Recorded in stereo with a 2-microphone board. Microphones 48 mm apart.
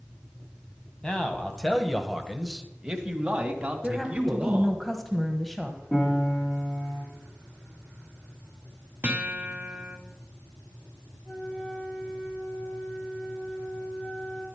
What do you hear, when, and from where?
1.0 s a man speaking: 15° left (ahead or behind), 1.7 m; by 4.8 s 20° right (ahead or behind), 3 m
3.8 s a woman speaking: centre (ahead or behind), 1.2 m
5.9 s a piano: 20° left (ahead or behind), 9 m
9.0 s a guitar: 30° right (ahead or behind), 1.4 m
11.2 s a flute: 25° left (ahead or behind), 5.5 m